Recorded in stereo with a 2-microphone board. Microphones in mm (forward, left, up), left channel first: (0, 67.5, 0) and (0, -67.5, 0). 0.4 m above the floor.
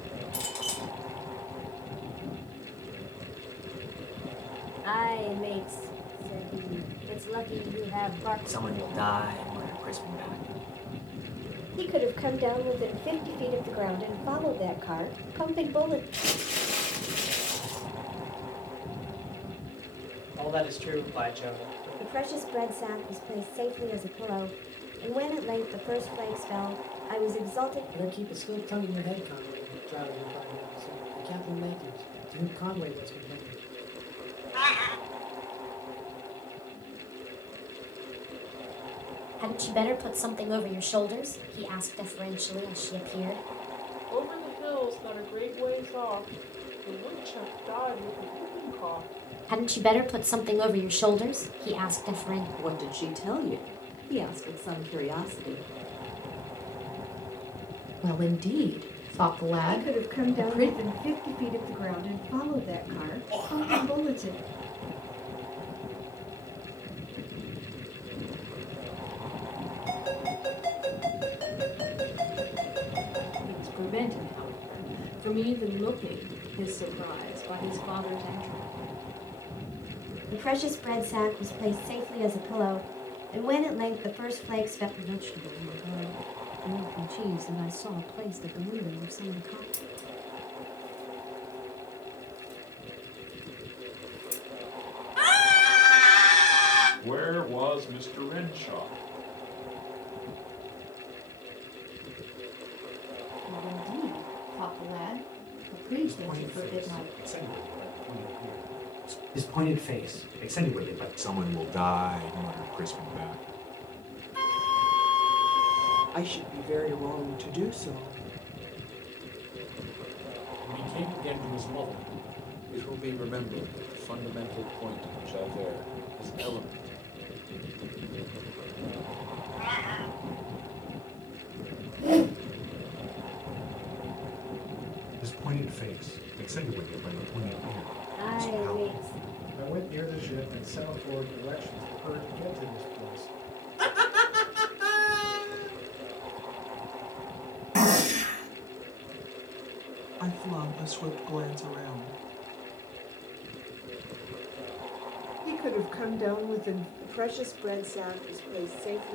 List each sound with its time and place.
0.3 s a clink: 55° left (ahead or behind), 2.5 m
4.8 s a woman speaking: 15° left (ahead or behind), 0.8 m
8.5 s a man speaking: 10° left (ahead or behind), 1.4 m
11.8 s a woman speaking: 35° right (ahead or behind), 1.1 m
16.1 s crumpling: 45° left (ahead or behind), 3 m
20.4 s a man speaking: 35° left (ahead or behind), 1.9 m
22.0 s a woman speaking: 20° right (ahead or behind), 0.8 m
27.9 s a man speaking: 30° left (ahead or behind), 1.3 m
34.5 s a cat meowing: 20° left (ahead or behind), 0.9 m
39.4 s a woman speaking: 15° right (ahead or behind), 1.1 m
44.1 s a woman speaking: 35° left (ahead or behind), 1.5 m
49.5 s a woman speaking: 10° right (ahead or behind), 0.9 m
52.6 s a woman speaking: 20° left (ahead or behind), 0.9 m
58.0 s a woman speaking: 20° left (ahead or behind), 1.0 m
59.7 s a woman speaking: 25° left (ahead or behind), 3 m
63.3 s a man speaking: 25° left (ahead or behind), 2 m
69.9 s a ringtone: 25° left (ahead or behind), 2.5 m
73.5 s a woman speaking: 45° left (ahead or behind), 1.4 m
80.3 s a woman speaking: 5° left (ahead or behind), 1.5 m
85.0 s a woman speaking: 15° right (ahead or behind), 0.8 m
89.7 s scissors: 15° left (ahead or behind), 1.6 m
95.2 s a scream: 5° left (ahead or behind), 1.9 m
97.0 s a man speaking: 40° left (ahead or behind), 1.4 m
103.5 s a woman speaking: 50° left (ahead or behind), 3 m
106.0 s a man speaking: 45° left (ahead or behind), 1.7 m
109.3 s a man speaking: 35° left (ahead or behind), 2 m
111.2 s a man speaking: 5° right (ahead or behind), 0.8 m
114.3 s a flute: 10° right (ahead or behind), 0.6 m
116.1 s a woman speaking: 10° right (ahead or behind), 1.0 m
120.6 s a man speaking: 40° left (ahead or behind), 1.6 m
122.7 s a man speaking: 5° left (ahead or behind), 1.3 m
126.4 s whispering: 40° left (ahead or behind), 2 m
129.6 s a cat meowing: 35° left (ahead or behind), 2 m
131.9 s a whoosh: 70° right (ahead or behind), 0.7 m
135.2 s a man speaking: 5° left (ahead or behind), 1.3 m
138.2 s a woman speaking: 40° left (ahead or behind), 3.5 m
139.6 s a man speaking: 45° left (ahead or behind), 3.5 m
143.8 s laughter: 50° left (ahead or behind), 3 m
147.8 s a gunshot: 70° right (ahead or behind), 0.7 m
150.2 s a woman speaking: 10° right (ahead or behind), 1.4 m
155.4 s a woman speaking: 25° left (ahead or behind), 0.9 m
157.0 s a woman speaking: 20° right (ahead or behind), 1.1 m